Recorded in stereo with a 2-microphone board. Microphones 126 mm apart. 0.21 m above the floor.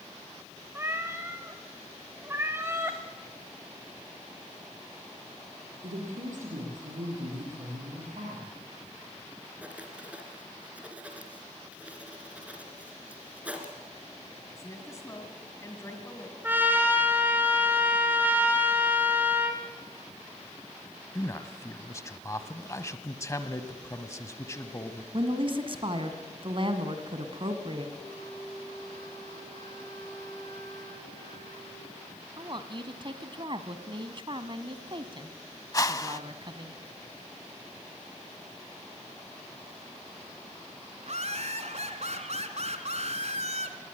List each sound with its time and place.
0.8 s a cat meowing: 20° right (ahead or behind), 2.5 m
5.8 s a woman speaking: 75° right (ahead or behind), 7.5 m
9.6 s writing: 10° right (ahead or behind), 2.5 m
14.6 s a woman speaking: 25° left (ahead or behind), 1.7 m
16.4 s a trumpet: 15° right (ahead or behind), 2.0 m
21.1 s a man speaking: 25° left (ahead or behind), 1.2 m
25.1 s a woman speaking: 45° right (ahead or behind), 1.8 m
27.9 s a flute: 65° left (ahead or behind), 6.5 m
32.4 s a woman speaking: 40° right (ahead or behind), 1.3 m
35.7 s a whoosh: 25° left (ahead or behind), 0.5 m
41.0 s laughter: 60° right (ahead or behind), 2 m